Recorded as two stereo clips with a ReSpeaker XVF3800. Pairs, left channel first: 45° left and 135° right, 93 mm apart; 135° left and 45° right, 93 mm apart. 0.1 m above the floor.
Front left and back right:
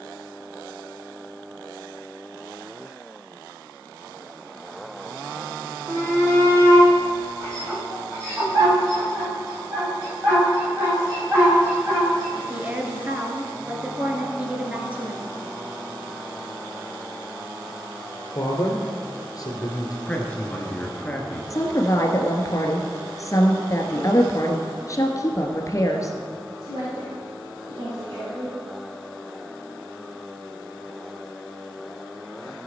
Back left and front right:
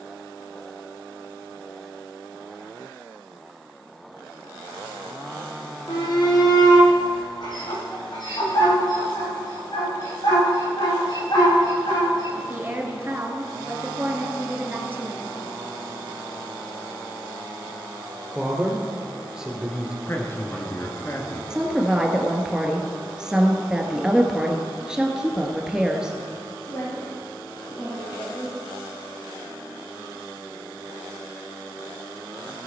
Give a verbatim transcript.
Father, said the new prince who might be her crafty. Some provide that one party, some that the other party, shall keep up repairs.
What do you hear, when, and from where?
5.9 s a shout: 170° left, 3.5 m
12.4 s a woman speaking: 80° right, 1.5 m
18.4 s a man speaking: 35° left, 1.7 m
20.0 s a man speaking: 105° left, 1.8 m
21.5 s a woman speaking: 35° left, 1.3 m
26.6 s a woman speaking: 165° right, 5 m